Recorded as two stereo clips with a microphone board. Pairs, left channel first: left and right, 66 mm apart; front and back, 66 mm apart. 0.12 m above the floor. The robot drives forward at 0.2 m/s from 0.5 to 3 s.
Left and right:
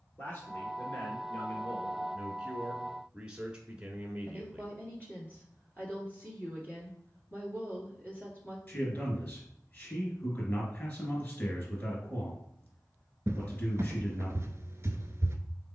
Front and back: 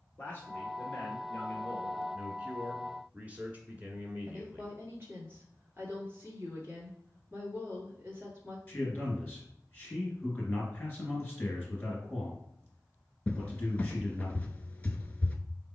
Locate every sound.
0.2 s a man speaking: 45° left, 1.5 m; by 2.0 s 55° left, 1.4 m
2.1 s a man speaking: 145° right, 1.0 m; by 4.7 s 155° right, 1.1 m
4.3 s a woman speaking: 140° left, 2 m
8.7 s a man speaking: 50° left, 1.8 m
13.3 s a cupboard door: 60° right, 0.5 m